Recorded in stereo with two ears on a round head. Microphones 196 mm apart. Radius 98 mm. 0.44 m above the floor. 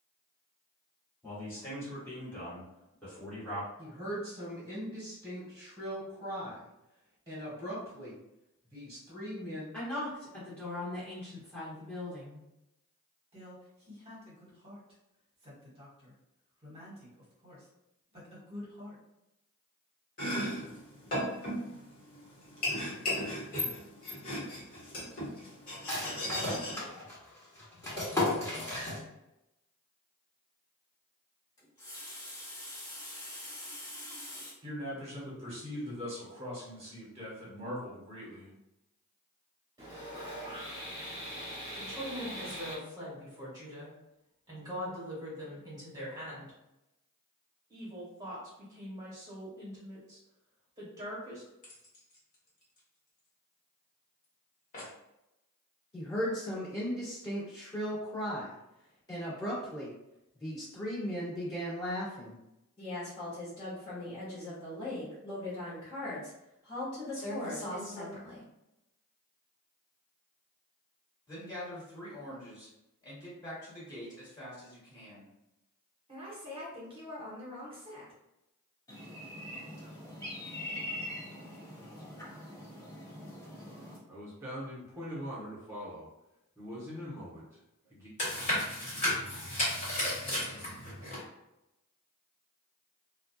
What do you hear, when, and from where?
1.2 s a man speaking: 10° left (ahead or behind), 1.5 m; by 3.7 s 5° left (ahead or behind), 1.3 m
3.8 s a woman speaking: 25° right (ahead or behind), 1.4 m
9.7 s a woman speaking: 5° left (ahead or behind), 1.0 m
13.3 s a man speaking: 25° right (ahead or behind), 1.1 m
20.2 s chopping: 40° left (ahead or behind), 1.1 m
25.9 s a rattle: 15° left (ahead or behind), 1.3 m
31.6 s a running tap: 20° left (ahead or behind), 1.1 m
34.6 s a man speaking: 30° right (ahead or behind), 1.0 m
39.8 s sawing: 20° right (ahead or behind), 1.6 m
41.8 s a woman speaking: 15° right (ahead or behind), 1.4 m
47.7 s a woman speaking: 15° right (ahead or behind), 1.3 m
51.6 s keys jangling: 35° left (ahead or behind), 1.0 m
55.9 s a woman speaking: 20° left (ahead or behind), 1.6 m
62.8 s a woman speaking: 25° left (ahead or behind), 0.9 m
67.1 s a woman speaking: 30° left (ahead or behind), 1.3 m
71.3 s a man speaking: 20° left (ahead or behind), 1.4 m
76.1 s a woman speaking: 25° right (ahead or behind), 0.9 m
78.9 s a bird: 15° left (ahead or behind), 1.3 m
84.1 s a man speaking: 15° right (ahead or behind), 0.7 m
88.2 s chewing: 35° left (ahead or behind), 1.5 m